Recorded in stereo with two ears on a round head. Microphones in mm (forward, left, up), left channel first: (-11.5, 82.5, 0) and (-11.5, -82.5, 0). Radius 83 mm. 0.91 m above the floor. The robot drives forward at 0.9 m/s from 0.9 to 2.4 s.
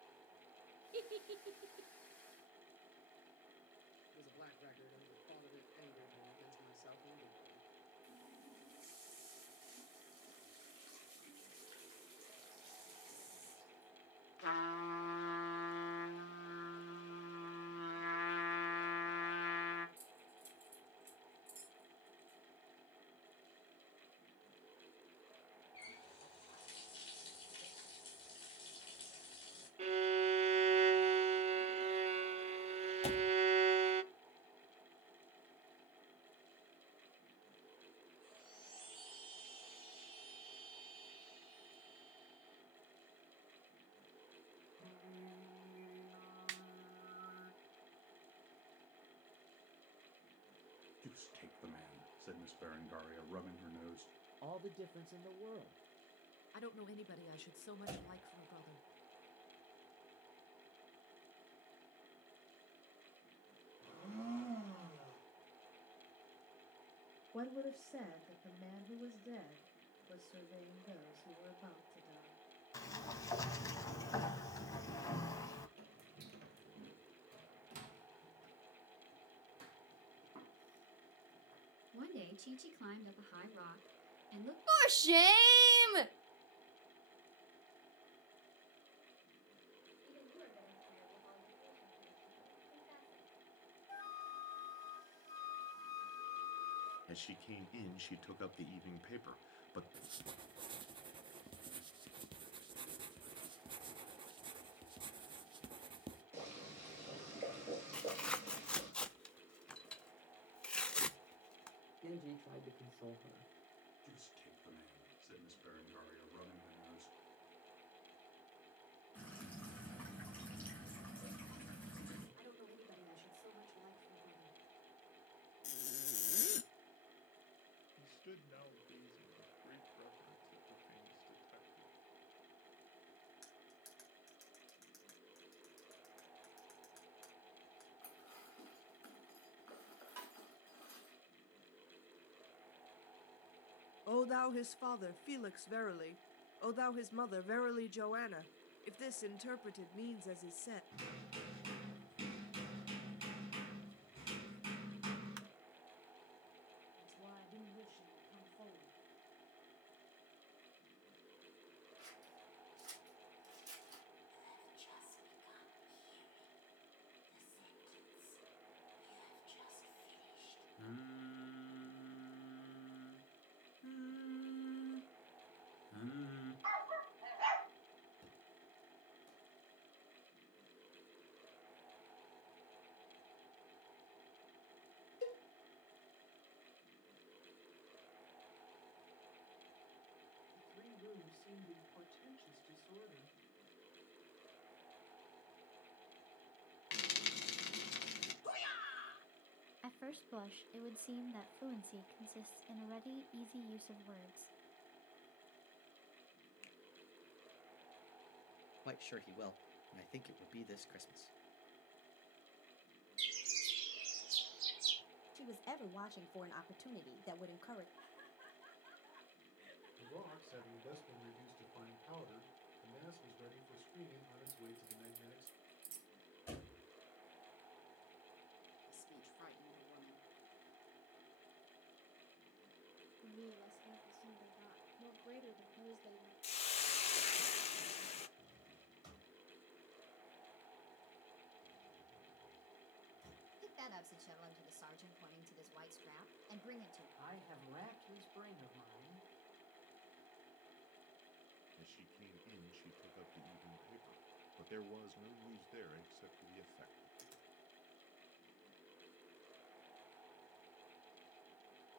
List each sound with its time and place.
0.9 s a giggle: 45° right (ahead or behind), 0.8 m; by 1.9 s 55° right (ahead or behind), 0.7 m
4.1 s a man speaking: 50° left (ahead or behind), 2.5 m
8.0 s a running tap: 25° right (ahead or behind), 9 m
14.4 s a trumpet: 65° left (ahead or behind), 2 m
20.0 s keys jangling: 15° right (ahead or behind), 7.5 m
25.7 s a running tap: 30° left (ahead or behind), 4 m
29.8 s a violin: 35° right (ahead or behind), 0.7 m
33.0 s a door slam: 35° left (ahead or behind), 0.7 m
38.2 s a chime: 25° right (ahead or behind), 10 m
44.8 s singing: 30° right (ahead or behind), 6 m
46.5 s a snare drum: 70° right (ahead or behind), 0.6 m
51.0 s a man speaking: 10° right (ahead or behind), 1.0 m
54.4 s a man speaking: 25° right (ahead or behind), 0.6 m
56.5 s a woman speaking: 65° left (ahead or behind), 0.8 m
57.9 s a door slam: 20° right (ahead or behind), 4.5 m
63.8 s a blender: 15° right (ahead or behind), 5.5 m
67.3 s a woman speaking: 5° left (ahead or behind), 1.8 m
72.7 s a sliding door: 20° left (ahead or behind), 1.1 m
75.8 s footsteps: 55° right (ahead or behind), 1.5 m; by 81.6 s 25° right (ahead or behind), 4.5 m
81.9 s a woman speaking: 70° right (ahead or behind), 1.9 m
84.7 s a shout: 20° right (ahead or behind), 0.7 m
90.0 s a woman speaking: 5° left (ahead or behind), 4.5 m
93.9 s a flute: 20° left (ahead or behind), 4 m
97.1 s a man speaking: 75° left (ahead or behind), 1.2 m
99.9 s writing: 25° right (ahead or behind), 0.9 m
106.3 s boiling: 15° right (ahead or behind), 9 m
107.9 s tearing paper: 5° left (ahead or behind), 0.7 m
112.0 s a man speaking: 15° right (ahead or behind), 2.5 m
114.0 s a man speaking: centre (ahead or behind), 9 m
119.2 s dripping: 10° left (ahead or behind), 8.5 m
122.4 s a woman speaking: 45° right (ahead or behind), 3.5 m
125.6 s a zipper: 40° left (ahead or behind), 0.5 m
128.0 s a man speaking: 50° left (ahead or behind), 1.4 m
133.4 s cutlery clinking: centre (ahead or behind), 5.5 m
138.0 s dishes clattering: 10° left (ahead or behind), 7 m
140.2 s tapping: 15° right (ahead or behind), 3.5 m
144.1 s a woman speaking: 60° left (ahead or behind), 0.5 m
150.9 s hammering: 25° right (ahead or behind), 9.5 m
155.4 s crushing: 70° right (ahead or behind), 1.6 m
157.0 s a woman speaking: 15° right (ahead or behind), 6 m
162.0 s scissors: 25° right (ahead or behind), 7.5 m
164.3 s whispering: 25° left (ahead or behind), 1.2 m
170.8 s singing: 80° left, 1.6 m
176.6 s a dog barking: 30° right (ahead or behind), 3.5 m
178.2 s an explosion: 30° right (ahead or behind), 6.5 m
185.2 s a cowbell: 65° left (ahead or behind), 3 m
190.5 s a woman speaking: 10° left (ahead or behind), 3.5 m
196.9 s frying: 65° left (ahead or behind), 2 m
198.4 s a shout: 70° left (ahead or behind), 3 m
199.8 s a woman speaking: 10° right (ahead or behind), 0.7 m
206.6 s a finger snap: 15° left (ahead or behind), 0.6 m
208.8 s a man speaking: 55° left (ahead or behind), 0.8 m
213.2 s a bird: 80° right, 2 m
215.3 s a woman speaking: 20° left (ahead or behind), 0.9 m
218.0 s laughter: 10° right (ahead or behind), 9 m
220.0 s a man speaking: 10° right (ahead or behind), 4 m
224.5 s keys jangling: 55° right (ahead or behind), 1.6 m
226.5 s a door slam: 15° left (ahead or behind), 6 m
228.9 s a woman speaking: 70° left (ahead or behind), 1.4 m
233.2 s a woman speaking: 5° right (ahead or behind), 2.0 m
236.4 s a hiss: 35° left (ahead or behind), 0.7 m
238.4 s a drawer: 20° right (ahead or behind), 10 m
243.6 s a woman speaking: 20° right (ahead or behind), 1.3 m
247.2 s a man speaking: 30° right (ahead or behind), 2.5 m
251.8 s a man speaking: 45° right (ahead or behind), 0.7 m
257.2 s a finger snap: 30° right (ahead or behind), 3.5 m